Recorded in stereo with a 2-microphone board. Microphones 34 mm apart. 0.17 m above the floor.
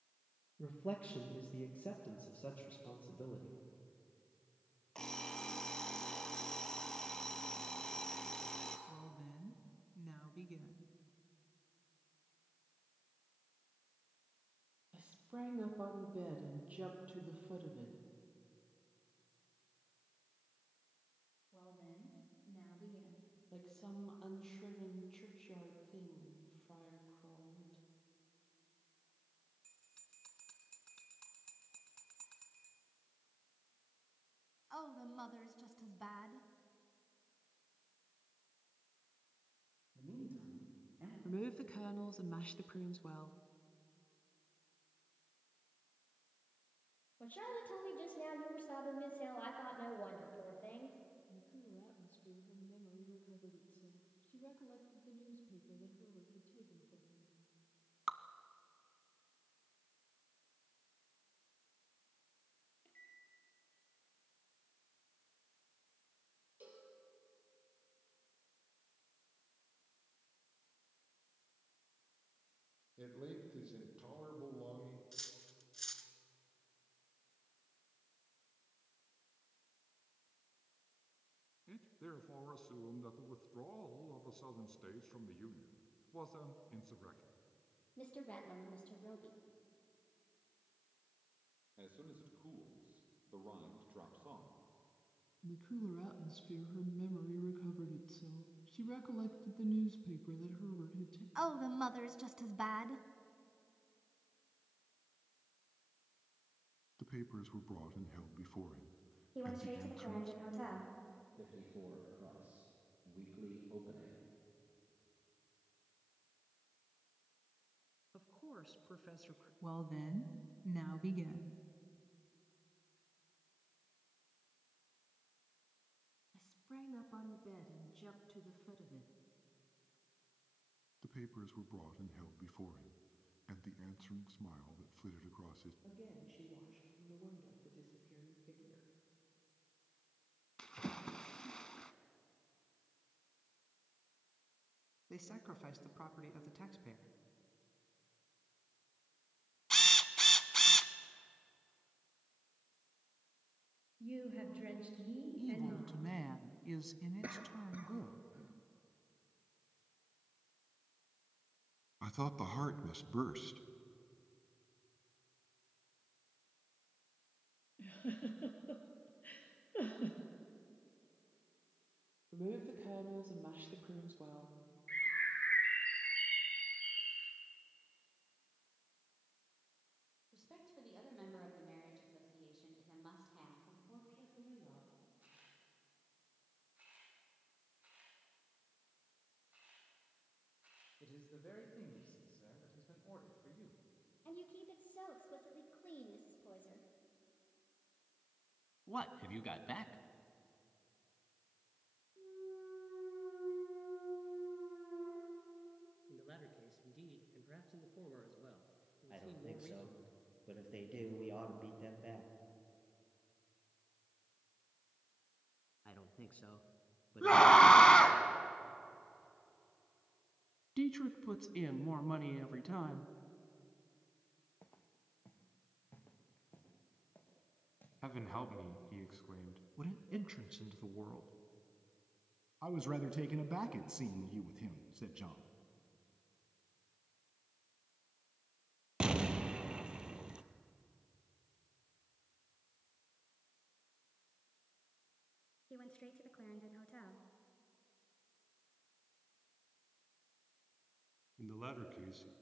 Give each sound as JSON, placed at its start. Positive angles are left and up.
{"t": 0.6, "sound": "a man speaking", "side_deg": 55, "distance_m": 3.0}
{"t": 5.0, "sound": "an alarm clock", "side_deg": 20, "distance_m": 2.5}
{"t": 8.9, "sound": "a woman speaking", "side_deg": -5, "distance_m": 1.9}
{"t": 14.9, "sound": "a woman speaking", "side_deg": -50, "distance_m": 5.0}
{"t": 21.5, "sound": "a woman speaking", "side_deg": 30, "distance_m": 8.5}
{"t": 23.5, "sound": "a woman speaking", "side_deg": 15, "distance_m": 4.5}
{"t": 29.6, "sound": "a bell", "side_deg": 20, "distance_m": 1.7}
{"t": 34.7, "sound": "a woman speaking", "side_deg": -5, "distance_m": 1.3}
{"t": 40.0, "sound": "a man speaking", "side_deg": -80, "distance_m": 10.0}
{"t": 41.2, "sound": "a woman speaking", "side_deg": 35, "distance_m": 1.3}
{"t": 47.2, "sound": "a woman speaking", "side_deg": 60, "distance_m": 5.0}
{"t": 51.3, "sound": "a woman speaking", "side_deg": 65, "distance_m": 4.5}
{"t": 58.1, "sound": "dripping", "side_deg": -20, "distance_m": 1.1}
{"t": 62.9, "sound": "a microwave", "side_deg": 55, "distance_m": 4.5}
{"t": 66.6, "sound": "a cowbell", "side_deg": -65, "distance_m": 5.5}
{"t": 73.0, "sound": "a man speaking", "side_deg": -35, "distance_m": 6.0}
{"t": 75.1, "sound": "cutlery clinking", "side_deg": 10, "distance_m": 1.4}
{"t": 81.7, "sound": "a man speaking", "side_deg": 15, "distance_m": 1.8}
{"t": 88.0, "sound": "a woman speaking", "side_deg": 40, "distance_m": 5.0}
{"t": 91.8, "sound": "a man speaking", "side_deg": -55, "distance_m": 3.5}
{"t": 95.4, "sound": "a woman speaking", "side_deg": 15, "distance_m": 1.4}
{"t": 101.3, "sound": "a woman speaking", "side_deg": -20, "distance_m": 1.1}
{"t": 107.0, "sound": "a man speaking", "side_deg": 10, "distance_m": 1.2}
{"t": 109.3, "sound": "a woman speaking", "side_deg": -15, "distance_m": 7.0}
{"t": 111.4, "sound": "a man speaking", "side_deg": -75, "distance_m": 5.5}
{"t": 118.1, "sound": "a woman speaking", "side_deg": 0, "distance_m": 1.8}
{"t": 119.6, "sound": "a woman speaking", "side_deg": -5, "distance_m": 1.5}
{"t": 126.3, "sound": "a woman speaking", "side_deg": 10, "distance_m": 1.9}
{"t": 131.0, "sound": "a man speaking", "side_deg": -5, "distance_m": 1.1}
{"t": 135.8, "sound": "a woman speaking", "side_deg": -5, "distance_m": 4.5}
{"t": 140.6, "sound": "a splash", "side_deg": 20, "distance_m": 1.0}
{"t": 145.1, "sound": "a man speaking", "side_deg": 0, "distance_m": 1.9}
{"t": 149.7, "sound": "a drill", "side_deg": 15, "distance_m": 0.8}
{"t": 154.0, "sound": "a woman speaking", "side_deg": -40, "distance_m": 4.0}
{"t": 155.4, "sound": "a woman speaking", "side_deg": 0, "distance_m": 1.0}
{"t": 157.2, "sound": "a cough", "side_deg": -50, "distance_m": 2.5}
{"t": 162.0, "sound": "a man speaking", "side_deg": 0, "distance_m": 1.1}
{"t": 167.8, "sound": "a giggle", "side_deg": 60, "distance_m": 2.5}
{"t": 172.3, "sound": "a woman speaking", "side_deg": -75, "distance_m": 4.0}
{"t": 174.9, "sound": "a bird", "side_deg": 40, "distance_m": 3.5}
{"t": 180.3, "sound": "a woman speaking", "side_deg": -15, "distance_m": 7.5}
{"t": 183.7, "sound": "a woman speaking", "side_deg": 45, "distance_m": 7.5}
{"t": 185.2, "sound": "a camera shutter", "side_deg": -55, "distance_m": 9.0}
{"t": 191.0, "sound": "a man speaking", "side_deg": 40, "distance_m": 5.5}
{"t": 194.2, "sound": "a woman speaking", "side_deg": 60, "distance_m": 4.0}
{"t": 198.9, "sound": "a man speaking", "side_deg": 25, "distance_m": 1.3}
{"t": 202.2, "sound": "a clunk", "side_deg": -30, "distance_m": 9.5}
{"t": 206.1, "sound": "a man speaking", "side_deg": -10, "distance_m": 2.0}
{"t": 209.1, "sound": "a man speaking", "side_deg": -30, "distance_m": 4.0}
{"t": 215.8, "sound": "a man speaking", "side_deg": 45, "distance_m": 1.5}
{"t": 217.2, "sound": "a scream", "side_deg": 25, "distance_m": 1.7}
{"t": 220.8, "sound": "a woman speaking", "side_deg": 10, "distance_m": 1.0}
{"t": 224.6, "sound": "footsteps", "side_deg": 85, "distance_m": 2.0}
{"t": 228.0, "sound": "a man speaking", "side_deg": 0, "distance_m": 1.4}
{"t": 229.8, "sound": "a man speaking", "side_deg": -25, "distance_m": 1.1}
{"t": 232.6, "sound": "a man speaking", "side_deg": -25, "distance_m": 1.2}
{"t": 239.0, "sound": "an explosion", "side_deg": -30, "distance_m": 1.1}
{"t": 245.7, "sound": "a woman speaking", "side_deg": 30, "distance_m": 2.5}
{"t": 251.4, "sound": "a man speaking", "side_deg": 0, "distance_m": 1.6}